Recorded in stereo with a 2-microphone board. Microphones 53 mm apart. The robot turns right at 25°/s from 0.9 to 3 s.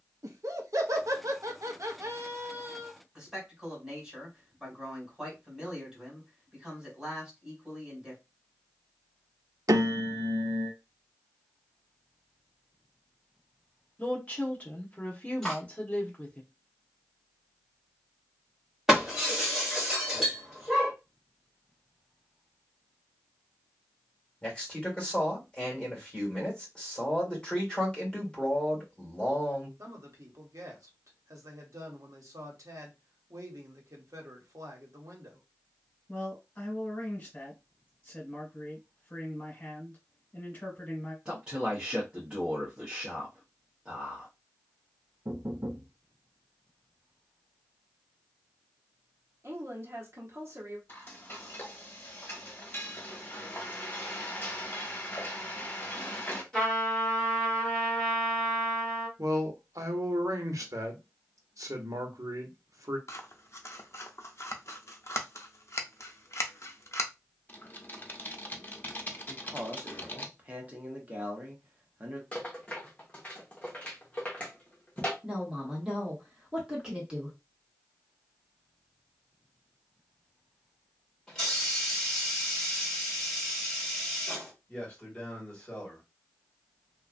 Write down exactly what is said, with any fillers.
The spectacle of nature, by growing quite familiar to him, becomes at last equally indifferent. Lord Chiltern for a few months had lived with him. Next, he took a saw and in a few minutes sawed the tree trunk into broad, long. Some of the people gasped, as they had done when they saw Tad waving the Confederate flag at the window. "Well, I will arrange that," said Marguerite, freeing my hand and interpreting my... "Up till I shut the door of the shop. Ah." England has compulsory... "Well, I will arrange that," said Marguerite, free... He paused a little, panting in the gallery, under... "No, Mama, no. What good can it do?" "Yes, they're down in the cellar."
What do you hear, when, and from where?
0.2 s laughter: 90° right, 0.7 m; by 2.9 s 40° right, 0.7 m
3.1 s a man speaking: 15° right (ahead or behind), 2 m
9.7 s a piano: 75° right (ahead or behind), 0.6 m
14.0 s a woman speaking: 25° left (ahead or behind), 1.1 m
15.4 s cutlery clinking: 5° left (ahead or behind), 1.8 m
18.9 s breaking glass: 10° right (ahead or behind), 2.0 m
24.4 s a man speaking: 15° left (ahead or behind), 1.8 m
29.8 s a man speaking: 75° right (ahead or behind), 1.1 m
36.1 s a man speaking: 30° left (ahead or behind), 2 m
41.2 s a man speaking: 15° right (ahead or behind), 1.1 m
45.2 s knocking: 50° right (ahead or behind), 0.5 m
49.4 s a woman speaking: 55° right (ahead or behind), 1.0 m
50.9 s frying: 40° left (ahead or behind), 1.0 m
56.5 s a trumpet: 10° left (ahead or behind), 1.8 m
59.2 s a man speaking: 75° right (ahead or behind), 0.8 m
63.1 s scissors: 55° left (ahead or behind), 0.5 m
67.5 s typing on a keyboard: 35° left (ahead or behind), 0.5 m
69.3 s a man speaking: 30° right (ahead or behind), 1.2 m
72.3 s a rattle: 25° left (ahead or behind), 1.0 m
75.2 s a woman speaking: 15° right (ahead or behind), 1.6 m
81.3 s a hiss: 10° left (ahead or behind), 1.7 m
84.7 s a man speaking: 20° left (ahead or behind), 1.8 m